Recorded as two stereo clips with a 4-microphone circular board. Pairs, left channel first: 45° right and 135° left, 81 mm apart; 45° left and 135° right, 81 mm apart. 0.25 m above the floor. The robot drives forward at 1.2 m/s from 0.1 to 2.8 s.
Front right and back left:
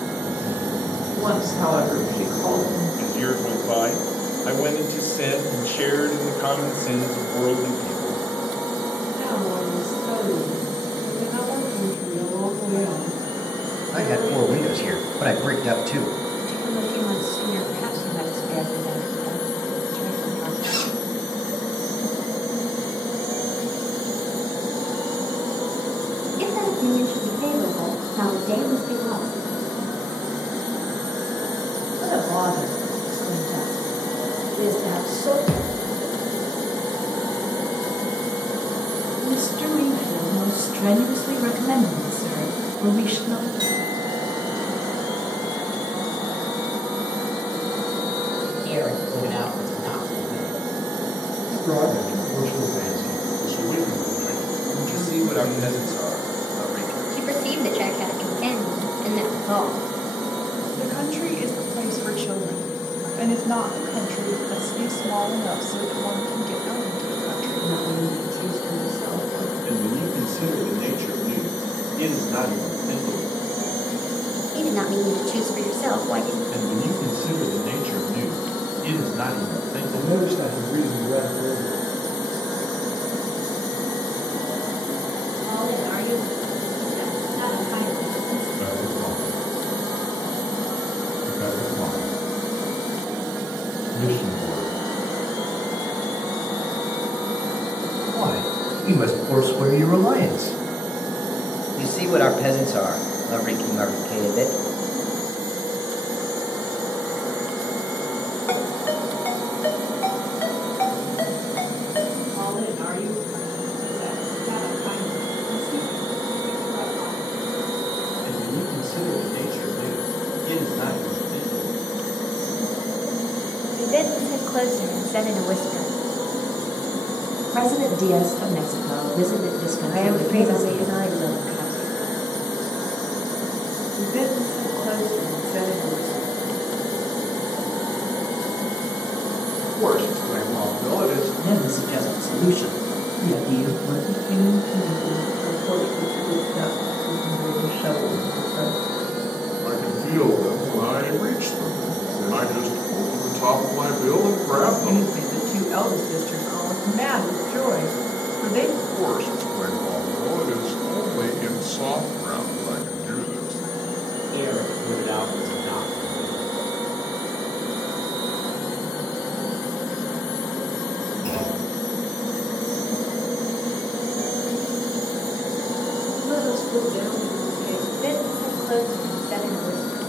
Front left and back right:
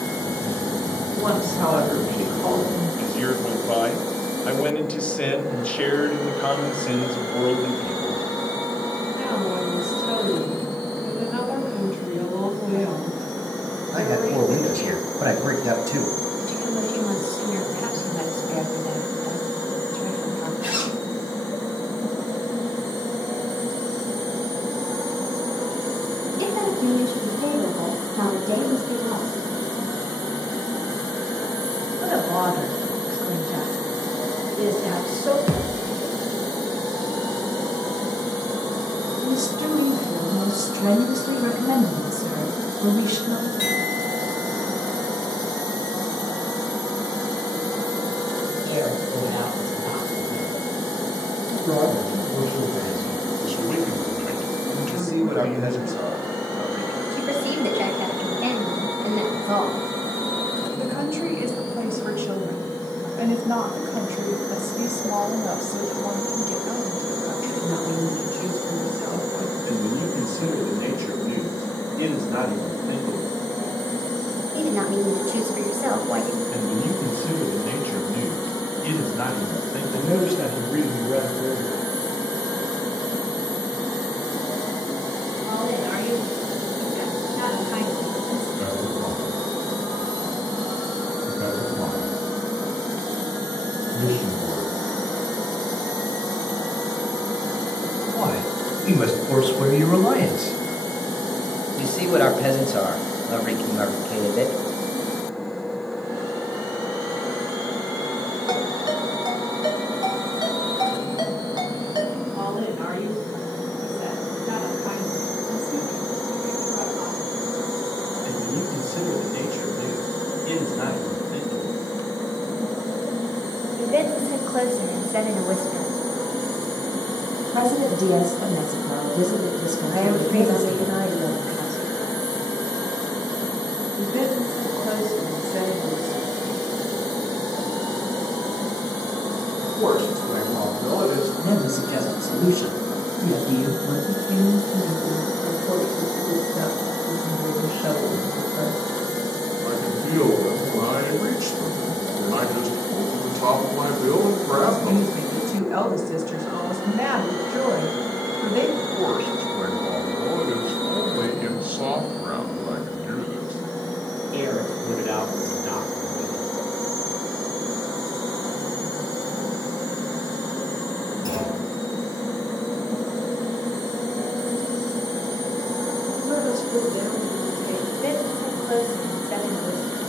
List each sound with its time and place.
1.2 s a woman speaking: 170° left, 3 m; by 2.9 s 175° left, 5 m
3.0 s a man speaking: 10° right, 1.0 m
9.1 s a woman speaking: 140° left, 1.9 m
13.9 s a man speaking: 150° right, 1.2 m
16.4 s a woman speaking: 10° right, 1.8 m
20.6 s a zipper: 65° right, 4.5 m
26.4 s a woman speaking: 160° right, 3 m
32.0 s a woman speaking: 160° left, 3 m
35.5 s a thud: 85° right, 1.1 m
39.2 s a woman speaking: 160° right, 2.0 m
43.6 s a clink: 160° left, 4.5 m
48.6 s a man speaking: 145° right, 3.5 m
51.5 s a man speaking: 140° right, 2 m
53.4 s a man speaking: 50° right, 1.7 m
54.9 s a man speaking: 125° right, 1.5 m
57.1 s a woman speaking: 150° right, 1.7 m
60.8 s a woman speaking: 125° right, 1.2 m
67.4 s a woman speaking: 160° left, 3 m
69.7 s a man speaking: 175° right, 2.5 m
74.5 s a woman speaking: 120° right, 1.2 m
76.5 s a man speaking: 85° left, 1.6 m
79.9 s a man speaking: 150° left, 4 m
85.5 s a woman speaking: 160° left, 4 m
88.6 s a man speaking: 55° right, 3.5 m
91.4 s a man speaking: 95° right, 1.4 m
98.1 s a man speaking: 150° left, 1.7 m
101.8 s a man speaking: 5° right, 1.0 m
108.5 s a ringtone: 110° right, 1.2 m
112.3 s a woman speaking: 175° left, 3 m
118.2 s a man speaking: 25° right, 3.5 m
123.8 s a woman speaking: 120° right, 1.0 m
127.5 s a woman speaking: 145° right, 1.8 m
129.9 s a woman speaking: 165° right, 2.0 m
133.9 s a woman speaking: 165° right, 1.8 m
139.6 s a man speaking: 150° right, 2.5 m
141.4 s a man speaking: straight ahead, 2.5 m
144.1 s a woman speaking: 90° right, 1.8 m
149.6 s a man speaking: 165° right, 2 m
154.6 s a woman speaking: 110° right, 1.8 m
158.8 s a man speaking: 145° right, 1.0 m
164.3 s a man speaking: 175° left, 3.5 m
171.2 s a clunk: 95° right, 3.5 m
176.2 s a woman speaking: 165° right, 3.5 m
177.9 s a woman speaking: 10° left, 1.5 m